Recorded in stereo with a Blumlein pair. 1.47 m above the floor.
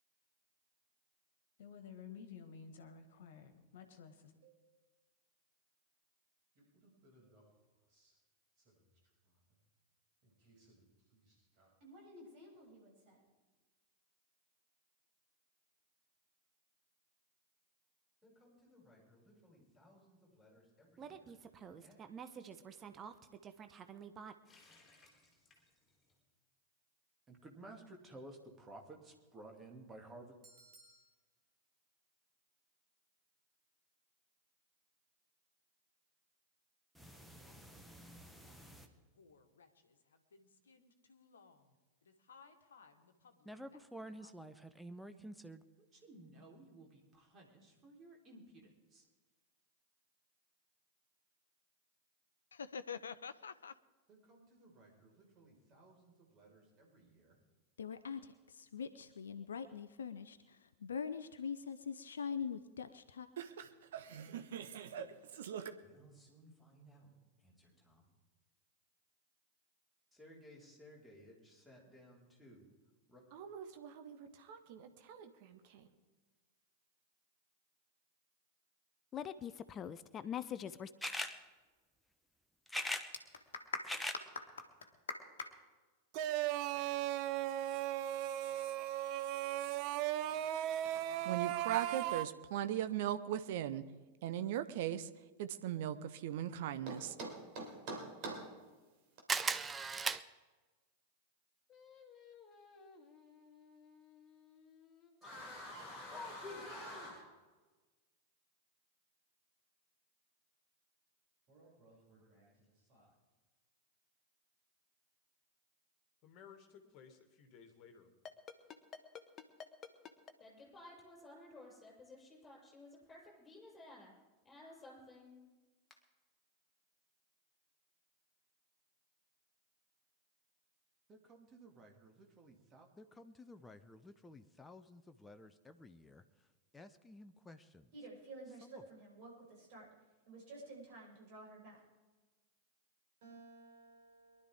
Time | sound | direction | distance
1.6 | a woman speaking | 55° left | 1.8 m
4.4 | a cowbell | 60° right | 4 m
6.5 | a man speaking | 40° right | 6.5 m
11.8 | a woman speaking | 45° right | 7.5 m
18.2 | a man speaking | 5° left | 7.5 m
21.0 | a woman speaking | 25° right | 1.1 m
24.4 | a running tap | 15° left | 4 m
27.3 | a man speaking | 20° right | 2.5 m
30.4 | a bell | 35° right | 3 m
37.0 | ticking | straight ahead | 1.4 m
39.0 | a woman speaking | 65° left | 1.4 m
43.5 | a woman speaking | straight ahead | 0.9 m
45.8 | a woman speaking | 25° right | 3.5 m
52.5 | laughter | 70° left | 0.6 m
54.1 | a man speaking | 30° right | 5 m
57.8 | a woman speaking | 65° left | 0.5 m
63.4 | laughter | 60° right | 0.9 m
65.8 | a man speaking | straight ahead | 6 m
70.1 | a man speaking | 5° right | 4.5 m
73.3 | a woman speaking | 50° right | 1.5 m
79.1 | a woman speaking | 30° left | 0.5 m
81.0 | a camera shutter | 5° left | 1.0 m
83.1 | a clap | 65° left | 1.3 m
86.1 | a shout | 45° right | 0.8 m
91.2 | a woman speaking | 55° right | 0.8 m
96.9 | a thud | 45° right | 3 m
99.3 | a camera shutter | 15° right | 0.5 m
101.7 | singing | 25° left | 2 m
105.2 | a scream | straight ahead | 2.5 m
111.5 | a man speaking | 35° right | 6.5 m
116.2 | a man speaking | 40° left | 2 m
118.2 | a ringtone | 25° left | 1.1 m
120.4 | a woman speaking | 20° left | 6.5 m
125.9 | a finger snap | 10° left | 1.8 m
131.1 | a man speaking | 25° right | 2.5 m
133.0 | a man speaking | 10° left | 0.7 m
137.9 | a woman speaking | 45° right | 6.5 m
143.2 | a guitar | 55° right | 6 m